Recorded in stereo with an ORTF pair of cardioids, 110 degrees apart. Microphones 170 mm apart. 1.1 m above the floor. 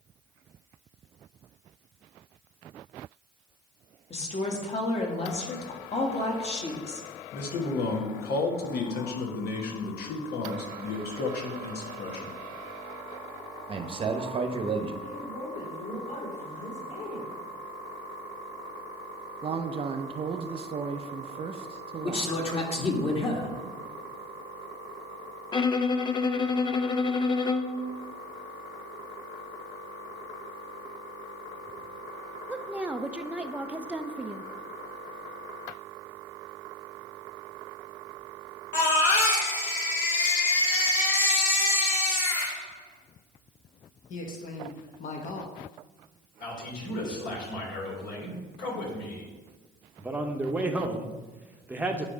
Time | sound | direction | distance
4.1 | a woman speaking | 40° left | 1.7 m
7.3 | a man speaking | 70° left | 1.5 m
13.7 | a man speaking | 30° right | 1.0 m
15.0 | a woman speaking | 50° left | 3.5 m
19.4 | a man speaking | 35° right | 0.6 m
22.0 | a man speaking | 35° left | 1.8 m
25.5 | a violin | 30° left | 0.6 m
32.5 | a woman speaking | 5° right | 0.6 m
38.7 | a baby crying | 55° left | 3 m
44.1 | a man speaking | 50° left | 1.2 m
46.4 | a man speaking | 70° left | 3.5 m
50.0 | a man speaking | 10° right | 0.9 m